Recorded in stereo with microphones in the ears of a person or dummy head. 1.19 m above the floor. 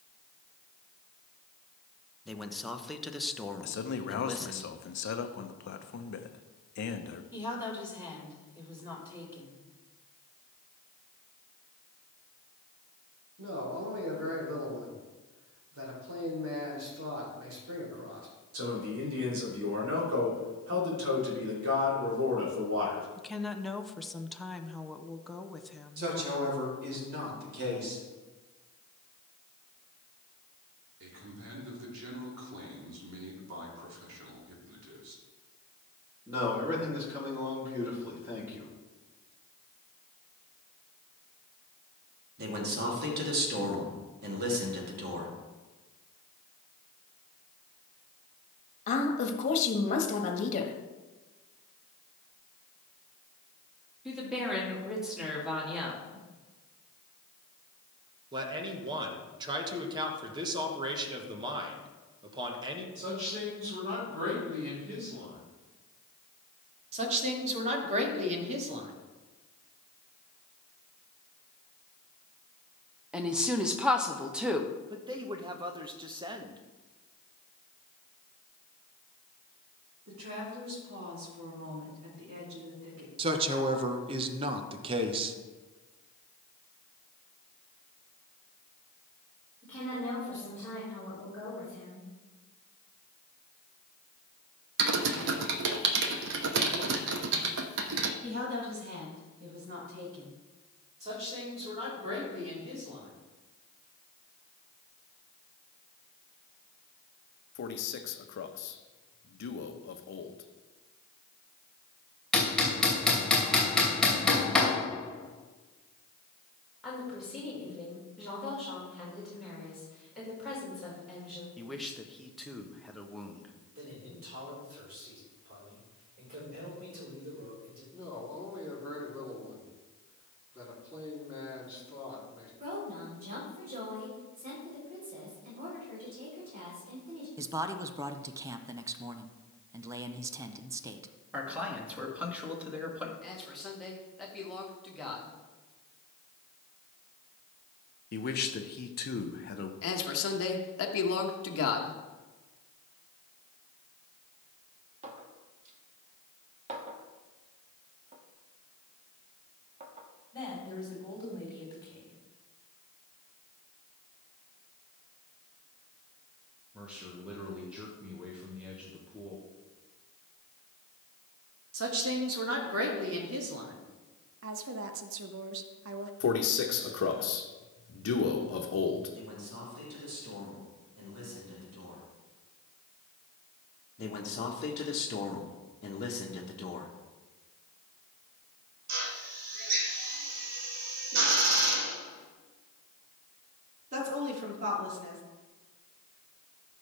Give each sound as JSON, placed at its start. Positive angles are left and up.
{"t": 2.2, "sound": "a man speaking", "side_deg": 0, "distance_m": 0.8}
{"t": 3.6, "sound": "a man speaking", "side_deg": 55, "distance_m": 0.8}
{"t": 7.3, "sound": "a woman speaking", "side_deg": -10, "distance_m": 4.0}
{"t": 13.4, "sound": "a man speaking", "side_deg": -85, "distance_m": 3.0}
{"t": 18.5, "sound": "a man speaking", "side_deg": -80, "distance_m": 3.0}
{"t": 23.2, "sound": "a woman speaking", "side_deg": 0, "distance_m": 0.6}
{"t": 26.0, "sound": "a man speaking", "side_deg": -55, "distance_m": 4.0}
{"t": 31.0, "sound": "a man speaking", "side_deg": -75, "distance_m": 2.5}
{"t": 36.3, "sound": "a man speaking", "side_deg": -10, "distance_m": 3.0}
{"t": 42.4, "sound": "a man speaking", "side_deg": -55, "distance_m": 2.5}
{"t": 48.9, "sound": "a woman speaking", "side_deg": 45, "distance_m": 1.4}
{"t": 54.0, "sound": "a woman speaking", "side_deg": 0, "distance_m": 2.5}
{"t": 58.3, "sound": "a man speaking", "side_deg": -20, "distance_m": 1.2}
{"t": 63.0, "sound": "a woman speaking", "side_deg": -40, "distance_m": 4.0}
{"t": 66.9, "sound": "a woman speaking", "side_deg": -35, "distance_m": 1.8}
{"t": 73.1, "sound": "a woman speaking", "side_deg": -15, "distance_m": 0.7}
{"t": 74.9, "sound": "a man speaking", "side_deg": -30, "distance_m": 0.9}
{"t": 80.1, "sound": "a woman speaking", "side_deg": -65, "distance_m": 2.5}
{"t": 83.2, "sound": "a man speaking", "side_deg": -30, "distance_m": 0.9}
{"t": 89.6, "sound": "a woman speaking", "side_deg": 5, "distance_m": 4.5}
{"t": 94.8, "sound": "typing on a keyboard", "side_deg": -65, "distance_m": 0.8}
{"t": 98.2, "sound": "a woman speaking", "side_deg": -50, "distance_m": 4.0}
{"t": 101.0, "sound": "a woman speaking", "side_deg": -40, "distance_m": 4.0}
{"t": 107.5, "sound": "a man speaking", "side_deg": 55, "distance_m": 1.0}
{"t": 112.3, "sound": "hammering", "side_deg": 0, "distance_m": 2.5}
{"t": 116.8, "sound": "a woman speaking", "side_deg": -5, "distance_m": 4.5}
{"t": 121.6, "sound": "a man speaking", "side_deg": -5, "distance_m": 1.1}
{"t": 123.8, "sound": "a man speaking", "side_deg": -50, "distance_m": 4.5}
{"t": 127.9, "sound": "a man speaking", "side_deg": -10, "distance_m": 3.0}
{"t": 132.6, "sound": "a woman speaking", "side_deg": -50, "distance_m": 3.5}
{"t": 137.4, "sound": "a man speaking", "side_deg": -15, "distance_m": 0.6}
{"t": 141.3, "sound": "a man speaking", "side_deg": 0, "distance_m": 2.0}
{"t": 143.2, "sound": "a man speaking", "side_deg": -5, "distance_m": 2.0}
{"t": 148.1, "sound": "a man speaking", "side_deg": 35, "distance_m": 0.7}
{"t": 149.8, "sound": "a man speaking", "side_deg": 85, "distance_m": 0.9}
{"t": 155.0, "sound": "a clink", "side_deg": -35, "distance_m": 0.9}
{"t": 160.3, "sound": "a woman speaking", "side_deg": 20, "distance_m": 4.0}
{"t": 166.7, "sound": "a man speaking", "side_deg": -15, "distance_m": 1.1}
{"t": 171.7, "sound": "a woman speaking", "side_deg": -75, "distance_m": 1.9}
{"t": 174.4, "sound": "a woman speaking", "side_deg": -70, "distance_m": 0.8}
{"t": 176.2, "sound": "a man speaking", "side_deg": 75, "distance_m": 1.0}
{"t": 179.1, "sound": "a man speaking", "side_deg": -80, "distance_m": 3.0}
{"t": 184.0, "sound": "a man speaking", "side_deg": 40, "distance_m": 1.2}
{"t": 188.9, "sound": "a drill", "side_deg": -65, "distance_m": 1.5}
{"t": 193.9, "sound": "a woman speaking", "side_deg": -40, "distance_m": 2.5}